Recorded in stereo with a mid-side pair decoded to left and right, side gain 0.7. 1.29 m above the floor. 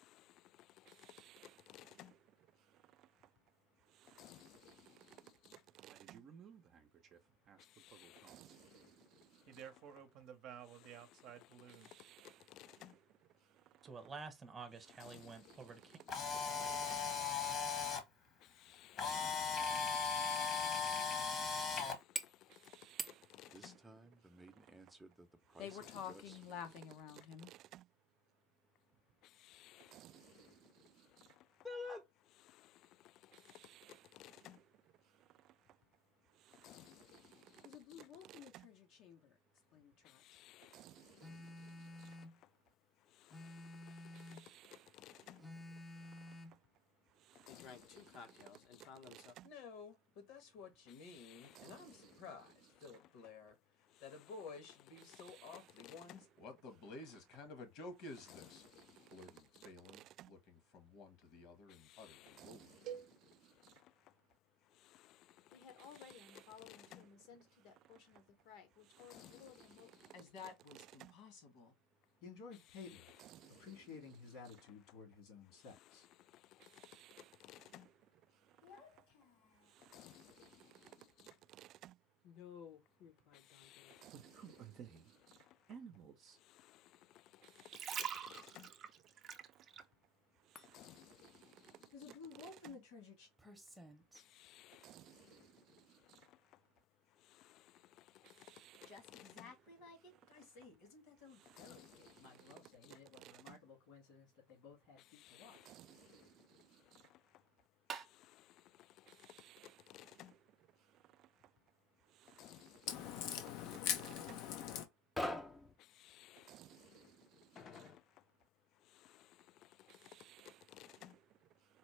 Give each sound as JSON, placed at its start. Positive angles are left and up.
{"t": 5.8, "sound": "a man speaking", "azimuth_deg": -45, "distance_m": 0.6}
{"t": 9.5, "sound": "a man speaking", "azimuth_deg": -60, "distance_m": 0.7}
{"t": 13.8, "sound": "a man speaking", "azimuth_deg": -25, "distance_m": 1.0}
{"t": 16.1, "sound": "a camera shutter", "azimuth_deg": 40, "distance_m": 1.0}
{"t": 22.1, "sound": "hammering", "azimuth_deg": -10, "distance_m": 0.5}
{"t": 23.5, "sound": "a man speaking", "azimuth_deg": -10, "distance_m": 0.7}
{"t": 25.6, "sound": "a woman speaking", "azimuth_deg": 65, "distance_m": 0.8}
{"t": 31.6, "sound": "a shout", "azimuth_deg": 0, "distance_m": 0.7}
{"t": 37.6, "sound": "a woman speaking", "azimuth_deg": 60, "distance_m": 0.7}
{"t": 41.2, "sound": "a phone buzzing", "azimuth_deg": 10, "distance_m": 0.6}
{"t": 47.5, "sound": "a man speaking", "azimuth_deg": 60, "distance_m": 0.9}
{"t": 49.4, "sound": "a woman speaking", "azimuth_deg": 65, "distance_m": 1.4}
{"t": 56.4, "sound": "a man speaking", "azimuth_deg": 55, "distance_m": 1.3}
{"t": 62.9, "sound": "a cowbell", "azimuth_deg": -55, "distance_m": 0.6}
{"t": 65.5, "sound": "a woman speaking", "azimuth_deg": 65, "distance_m": 1.1}
{"t": 70.1, "sound": "a woman speaking", "azimuth_deg": 65, "distance_m": 1.8}
{"t": 72.2, "sound": "a man speaking", "azimuth_deg": 70, "distance_m": 1.9}
{"t": 78.6, "sound": "a child speaking", "azimuth_deg": 65, "distance_m": 1.6}
{"t": 82.2, "sound": "a woman speaking", "azimuth_deg": 60, "distance_m": 1.0}
{"t": 84.1, "sound": "a man speaking", "azimuth_deg": -55, "distance_m": 0.6}
{"t": 87.7, "sound": "a splash", "azimuth_deg": -40, "distance_m": 0.5}
{"t": 90.5, "sound": "a chime", "azimuth_deg": 30, "distance_m": 0.6}
{"t": 91.9, "sound": "a woman speaking", "azimuth_deg": 70, "distance_m": 1.7}
{"t": 93.4, "sound": "a woman speaking", "azimuth_deg": -15, "distance_m": 0.9}
{"t": 98.9, "sound": "a woman speaking", "azimuth_deg": 60, "distance_m": 1.5}
{"t": 100.2, "sound": "a man speaking", "azimuth_deg": 70, "distance_m": 1.6}
{"t": 102.2, "sound": "a man speaking", "azimuth_deg": 70, "distance_m": 1.9}
{"t": 107.9, "sound": "tapping", "azimuth_deg": -35, "distance_m": 0.6}
{"t": 112.9, "sound": "a crack", "azimuth_deg": 65, "distance_m": 0.6}
{"t": 115.2, "sound": "knocking", "azimuth_deg": 5, "distance_m": 0.6}
{"t": 117.5, "sound": "a gunshot", "azimuth_deg": 40, "distance_m": 0.7}